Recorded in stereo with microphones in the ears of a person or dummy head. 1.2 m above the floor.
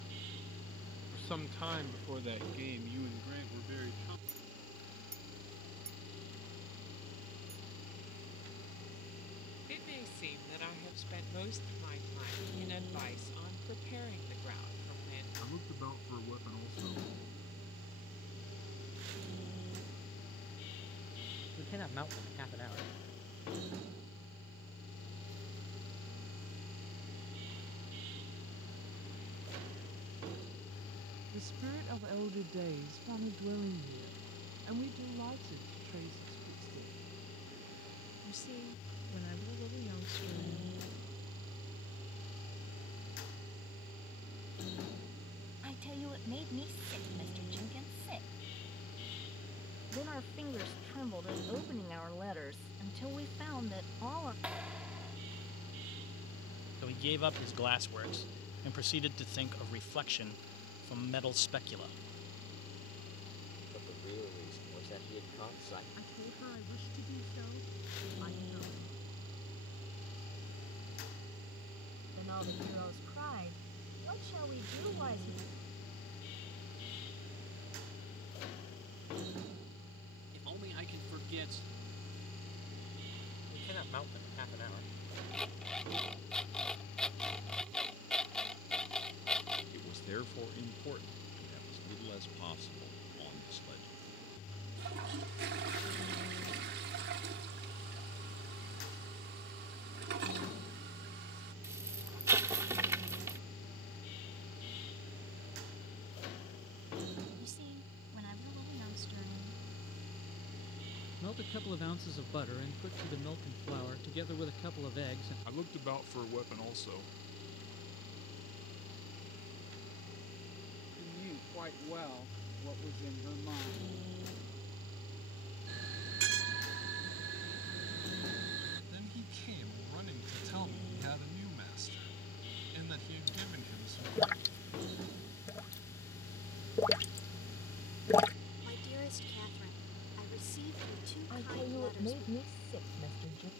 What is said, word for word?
For some time before that game, you and Grant were very comfortable. It may seem that I have spent most of my time in advice on preparing the ground for planting. I looked about for a weapon also. We cannot mount them in half an hour. The spirit of elder days found a dwelling here, and we delighted to trace its footsteps. You see, when I was a little youngster, I tell you, it made me sick, Mister Jenkins, sick. Then our fingers trembled at opening our letters until we found that all our... So he gave up his glassworks and proceeded to think of reflection from metal specula. But the real reason was that he had caught sight. I told her I wished to do so. I know. Then all the heroes cried, "What shall we do, wise men?" If only I can forget. We cannot mount them in half an hour. It was therefore important to have as little as possible on the sledge. You see, when I was a little youngster... Melt a couple of ounces of butter and put to the milk and flour together with a couple of eggs. And I looked about for a weapon also. Quite well what was in her mind. Then he came running to tell me he had a new master, and that he had given him some... My dearest Catherine, I received your two kind letters. I tell you, it made me sick, Mister J.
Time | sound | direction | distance
1.1 | a man speaking | 10° left (ahead or behind) | ?
4.3 | a clink | 20° right (ahead or behind) | ?
9.7 | a woman speaking | 40° left (ahead or behind) | ?
15.4 | a man speaking | 80° left | ?
21.6 | a man speaking | 5° left (ahead or behind) | ?
31.3 | a woman speaking | 65° right (ahead or behind) | ?
38.2 | a woman speaking | 40° left (ahead or behind) | ?
45.6 | a woman speaking | 5° right (ahead or behind) | ?
49.9 | a woman speaking | 5° right (ahead or behind) | ?
54.4 | a clap | 5° right (ahead or behind) | ?
56.8 | a man speaking | 80° left | ?
63.7 | a man speaking | 20° left (ahead or behind) | ?
66.0 | a woman speaking | 90° left | ?
72.2 | a woman speaking | 80° right | ?
80.3 | a man speaking | 65° right (ahead or behind) | ?
83.5 | a man speaking | 35° left (ahead or behind) | ?
85.3 | an alarm clock | 5° left (ahead or behind) | ?
89.7 | a man speaking | 35° left (ahead or behind) | ?
94.8 | a toilet flushing | 55° right (ahead or behind) | ?
101.6 | an explosion | 10° right (ahead or behind) | ?
107.4 | a woman speaking | 70° right (ahead or behind) | ?
111.2 | a man speaking | 25° left (ahead or behind) | ?
115.5 | a man speaking | 60° left (ahead or behind) | ?
121.0 | a woman speaking | 15° left (ahead or behind) | ?
125.7 | a bell | 60° right (ahead or behind) | ?
128.9 | a man speaking | 80° right | ?
133.3 | a pop | 15° left (ahead or behind) | ?
138.6 | a woman speaking | 75° left (ahead or behind) | ?
141.3 | a woman speaking | 20° left (ahead or behind) | ?